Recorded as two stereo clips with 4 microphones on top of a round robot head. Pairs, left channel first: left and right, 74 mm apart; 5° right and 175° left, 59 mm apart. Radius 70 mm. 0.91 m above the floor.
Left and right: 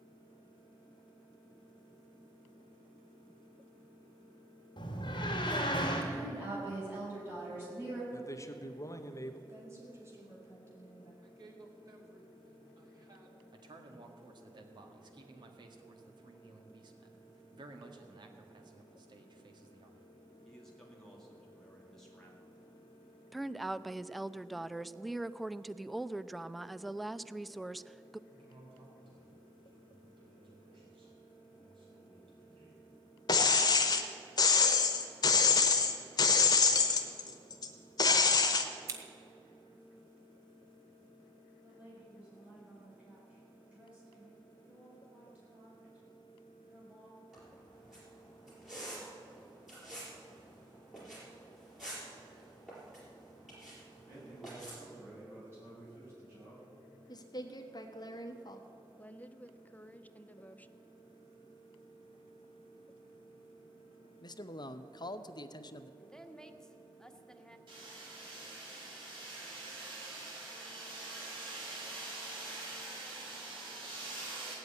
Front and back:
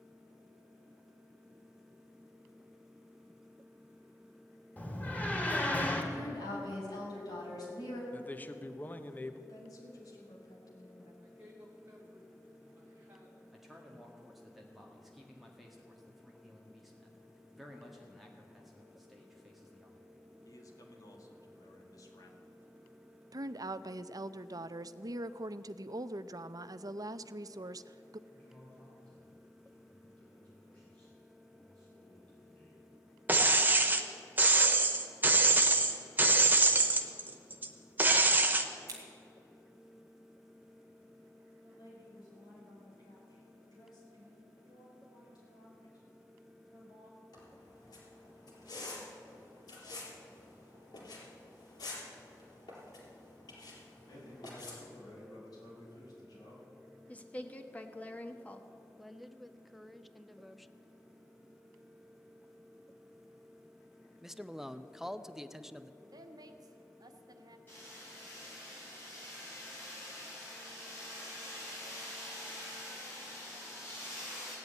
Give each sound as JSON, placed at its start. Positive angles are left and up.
{"t": 4.8, "sound": "a door slam", "azimuth_deg": 60, "distance_m": 2.5}
{"t": 6.1, "sound": "a woman speaking", "azimuth_deg": -25, "distance_m": 5.0}
{"t": 8.1, "sound": "a man speaking", "azimuth_deg": 50, "distance_m": 1.2}
{"t": 9.5, "sound": "a woman speaking", "azimuth_deg": -30, "distance_m": 3.0}
{"t": 11.2, "sound": "a woman speaking", "azimuth_deg": -120, "distance_m": 3.0}
{"t": 13.5, "sound": "a man speaking", "azimuth_deg": -95, "distance_m": 2.0}
{"t": 20.4, "sound": "a man speaking", "azimuth_deg": 5, "distance_m": 2.5}
{"t": 23.3, "sound": "a woman speaking", "azimuth_deg": 180, "distance_m": 0.5}
{"t": 28.3, "sound": "a man speaking", "azimuth_deg": -80, "distance_m": 5.5}
{"t": 33.3, "sound": "breaking glass", "azimuth_deg": 115, "distance_m": 0.9}
{"t": 38.9, "sound": "scissors", "azimuth_deg": -135, "distance_m": 1.4}
{"t": 41.6, "sound": "a woman speaking", "azimuth_deg": -20, "distance_m": 7.0}
{"t": 47.3, "sound": "a squeak", "azimuth_deg": -5, "distance_m": 4.0}
{"t": 54.0, "sound": "a man speaking", "azimuth_deg": -30, "distance_m": 6.0}
{"t": 57.1, "sound": "a woman speaking", "azimuth_deg": 60, "distance_m": 1.4}
{"t": 59.0, "sound": "a woman speaking", "azimuth_deg": 90, "distance_m": 0.6}
{"t": 64.2, "sound": "a man speaking", "azimuth_deg": 90, "distance_m": 0.8}
{"t": 66.0, "sound": "a woman speaking", "azimuth_deg": 175, "distance_m": 1.3}
{"t": 67.7, "sound": "hammering", "azimuth_deg": -70, "distance_m": 6.0}